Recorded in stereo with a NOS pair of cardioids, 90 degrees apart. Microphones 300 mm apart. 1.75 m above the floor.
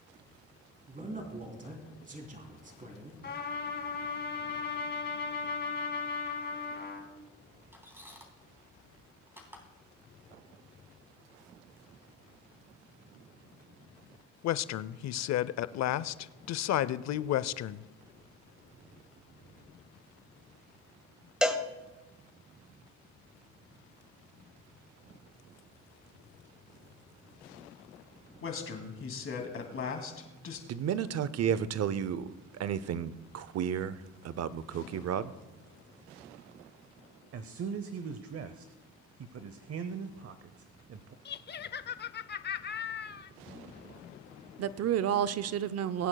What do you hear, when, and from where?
0.9 s a man speaking: 25° right, 3 m
3.2 s a trumpet: 35° left, 2 m
7.7 s a squeak: 10° right, 3.5 m
14.4 s a man speaking: 60° left, 0.6 m
21.4 s a cowbell: straight ahead, 1.2 m
28.4 s a man speaking: 45° left, 2.5 m
30.7 s a man speaking: 55° right, 0.6 m
37.3 s a man speaking: 50° right, 0.8 m
41.2 s laughter: 35° left, 0.7 m
44.6 s a woman speaking: 60° right, 0.6 m